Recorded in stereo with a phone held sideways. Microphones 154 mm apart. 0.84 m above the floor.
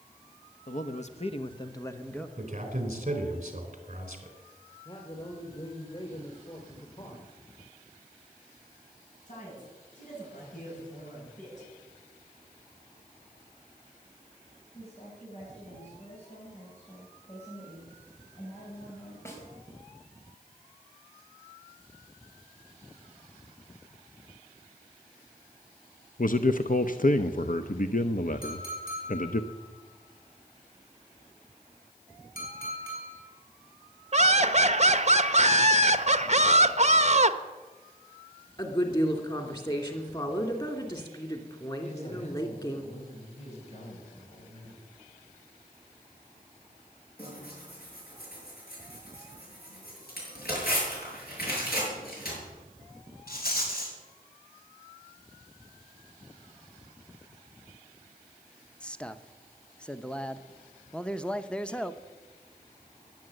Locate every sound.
0.7 s a man speaking: 55° left (ahead or behind), 1.2 m; by 2.3 s 5° left (ahead or behind), 1.1 m
2.4 s a man speaking: 50° right (ahead or behind), 3.5 m
4.8 s a man speaking: 30° left (ahead or behind), 3.5 m
9.3 s a man speaking: 55° left (ahead or behind), 9 m
14.8 s a woman speaking: 40° left (ahead or behind), 5.5 m
19.2 s a snare drum: 20° left (ahead or behind), 3.5 m
26.2 s a man speaking: 65° left (ahead or behind), 0.7 m
28.4 s a clink: 70° left (ahead or behind), 6.5 m
34.1 s laughter: 45° right (ahead or behind), 1.0 m
38.6 s a woman speaking: 30° left (ahead or behind), 2.5 m
41.8 s a man speaking: 45° left (ahead or behind), 5 m
47.2 s tearing paper: 85° left, 8.5 m
53.3 s a rattle: 80° left, 3.5 m
58.8 s a man speaking: 5° left (ahead or behind), 0.7 m